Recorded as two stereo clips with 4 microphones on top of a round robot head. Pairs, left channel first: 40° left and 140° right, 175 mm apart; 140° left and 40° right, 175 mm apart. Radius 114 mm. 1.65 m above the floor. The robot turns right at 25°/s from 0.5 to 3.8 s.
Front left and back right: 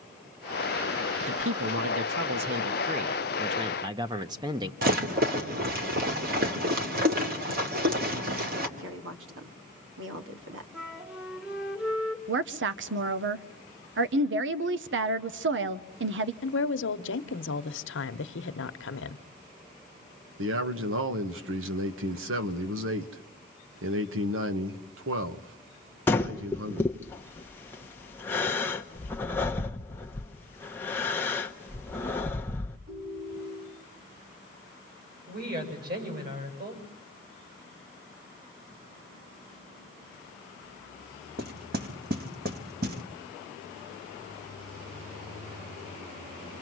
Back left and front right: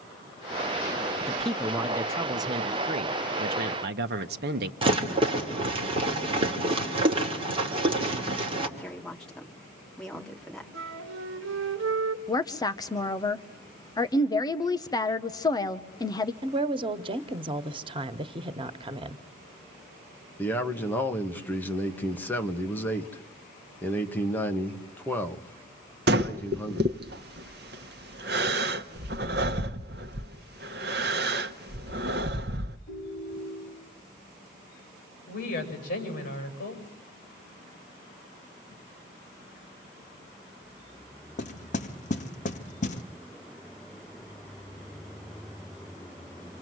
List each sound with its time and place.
1.2 s a man speaking: 135° right, 1.2 m; by 4.7 s 70° right, 1.2 m
4.8 s a rattle: 100° right, 3 m
8.8 s a woman speaking: 135° right, 3 m
10.7 s a flute: 55° right, 1.6 m
12.3 s a woman speaking: 150° right, 1.0 m
16.4 s a woman speaking: 25° left, 1.2 m
20.4 s a man speaking: 140° right, 1.8 m
26.1 s breathing: 35° right, 0.9 m
32.9 s a ringtone: 165° right, 8 m
35.3 s a woman speaking: straight behind, 8.5 m
41.4 s knocking: 175° right, 1.6 m